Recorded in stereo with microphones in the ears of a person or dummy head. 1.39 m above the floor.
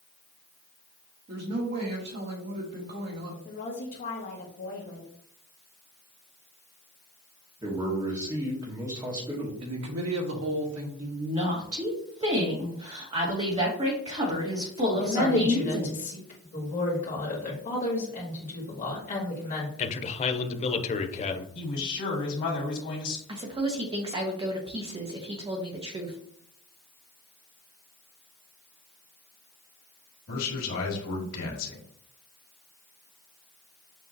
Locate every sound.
1.3 s a woman speaking: 45° right (ahead or behind), 1.7 m
3.5 s a woman speaking: 45° left (ahead or behind), 1.5 m
7.6 s a man speaking: 20° right (ahead or behind), 1.3 m
9.6 s a man speaking: 70° right (ahead or behind), 1.1 m
11.0 s a woman speaking: 25° right (ahead or behind), 2 m
14.9 s a woman speaking: 40° left (ahead or behind), 1.9 m
19.8 s a man speaking: 30° left (ahead or behind), 0.6 m
21.6 s a woman speaking: 60° left (ahead or behind), 2.5 m
23.3 s a woman speaking: 25° right (ahead or behind), 0.8 m
30.3 s a man speaking: 75° left (ahead or behind), 1.9 m